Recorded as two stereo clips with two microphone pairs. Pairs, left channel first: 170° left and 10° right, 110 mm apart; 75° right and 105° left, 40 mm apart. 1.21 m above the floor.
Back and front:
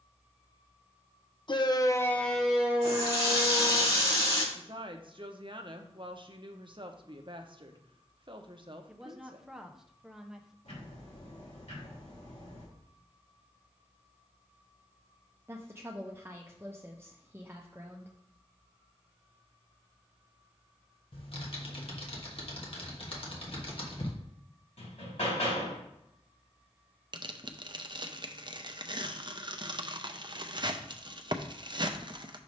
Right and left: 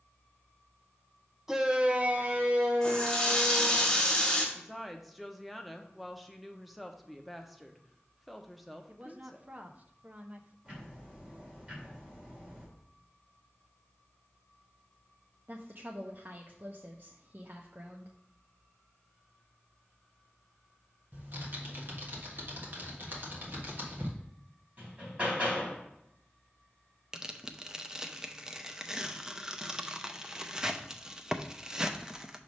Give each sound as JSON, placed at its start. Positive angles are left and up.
{"t": 1.5, "sound": "a shout", "azimuth_deg": 180, "distance_m": 0.7}
{"t": 2.8, "sound": "a running tap", "azimuth_deg": -150, "distance_m": 1.7}
{"t": 4.5, "sound": "a woman speaking", "azimuth_deg": 15, "distance_m": 0.7}
{"t": 8.9, "sound": "a woman speaking", "azimuth_deg": 75, "distance_m": 0.7}
{"t": 10.7, "sound": "ticking", "azimuth_deg": 170, "distance_m": 2.5}
{"t": 15.5, "sound": "a woman speaking", "azimuth_deg": 60, "distance_m": 0.6}
{"t": 21.1, "sound": "typing on a keyboard", "azimuth_deg": 140, "distance_m": 1.3}
{"t": 24.8, "sound": "hammering", "azimuth_deg": 160, "distance_m": 3.5}
{"t": 27.1, "sound": "tearing paper", "azimuth_deg": 30, "distance_m": 0.5}